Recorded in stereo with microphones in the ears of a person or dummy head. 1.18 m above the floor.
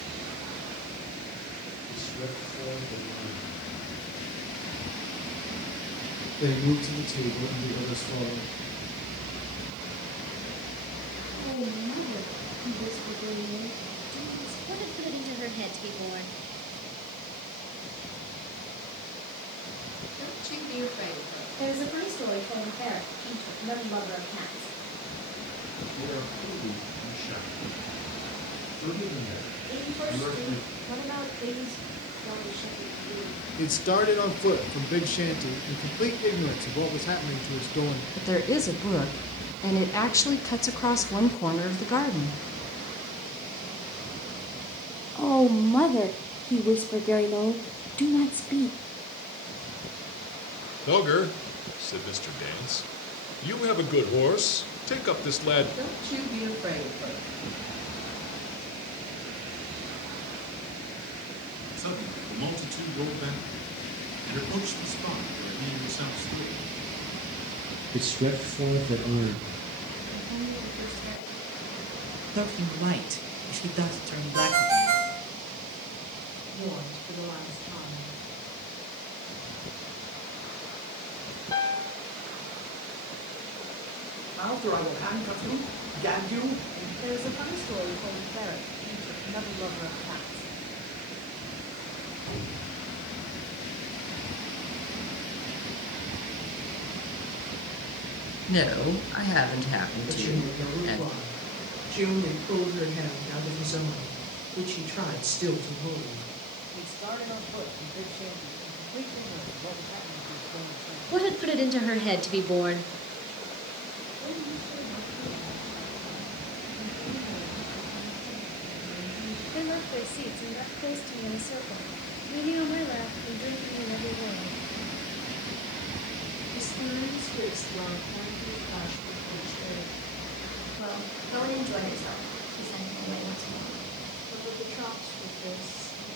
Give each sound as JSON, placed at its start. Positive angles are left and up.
{"t": 1.9, "sound": "a man speaking", "side_deg": 0, "distance_m": 5.0}
{"t": 6.4, "sound": "a man speaking", "side_deg": 25, "distance_m": 3.5}
{"t": 11.3, "sound": "a woman speaking", "side_deg": -60, "distance_m": 1.4}
{"t": 14.7, "sound": "a woman speaking", "side_deg": -40, "distance_m": 0.6}
{"t": 20.2, "sound": "a woman speaking", "side_deg": 45, "distance_m": 2.5}
{"t": 21.6, "sound": "a woman speaking", "side_deg": 10, "distance_m": 5.5}
{"t": 26.0, "sound": "a man speaking", "side_deg": 50, "distance_m": 2.5}
{"t": 29.7, "sound": "a woman speaking", "side_deg": -50, "distance_m": 3.5}
{"t": 33.6, "sound": "a man speaking", "side_deg": 35, "distance_m": 0.7}
{"t": 38.2, "sound": "a woman speaking", "side_deg": 15, "distance_m": 0.8}
{"t": 45.1, "sound": "a woman speaking", "side_deg": 5, "distance_m": 0.5}
{"t": 50.9, "sound": "a man speaking", "side_deg": 70, "distance_m": 0.8}
{"t": 55.8, "sound": "a woman speaking", "side_deg": -25, "distance_m": 2.5}
{"t": 61.8, "sound": "a man speaking", "side_deg": -85, "distance_m": 2.0}
{"t": 67.9, "sound": "a man speaking", "side_deg": -30, "distance_m": 0.7}
{"t": 70.1, "sound": "a woman speaking", "side_deg": -55, "distance_m": 1.6}
{"t": 72.3, "sound": "a man speaking", "side_deg": -55, "distance_m": 1.2}
{"t": 74.3, "sound": "a ringtone", "side_deg": -40, "distance_m": 1.5}
{"t": 76.5, "sound": "a woman speaking", "side_deg": -5, "distance_m": 3.5}
{"t": 81.5, "sound": "a piano", "side_deg": 15, "distance_m": 0.7}
{"t": 84.4, "sound": "a woman speaking", "side_deg": -75, "distance_m": 2.5}
{"t": 87.0, "sound": "a woman speaking", "side_deg": -25, "distance_m": 1.2}
{"t": 92.3, "sound": "a cupboard door", "side_deg": -80, "distance_m": 4.0}
{"t": 98.5, "sound": "a woman speaking", "side_deg": 60, "distance_m": 0.9}
{"t": 100.0, "sound": "a woman speaking", "side_deg": -60, "distance_m": 4.0}
{"t": 106.8, "sound": "a man speaking", "side_deg": -35, "distance_m": 0.9}
{"t": 111.1, "sound": "a woman speaking", "side_deg": 0, "distance_m": 1.2}
{"t": 114.2, "sound": "a woman speaking", "side_deg": -45, "distance_m": 4.0}
{"t": 119.5, "sound": "a woman speaking", "side_deg": 35, "distance_m": 0.8}
{"t": 126.5, "sound": "a woman speaking", "side_deg": 30, "distance_m": 5.0}
{"t": 130.8, "sound": "a woman speaking", "side_deg": -80, "distance_m": 3.0}
{"t": 134.3, "sound": "a woman speaking", "side_deg": -20, "distance_m": 3.5}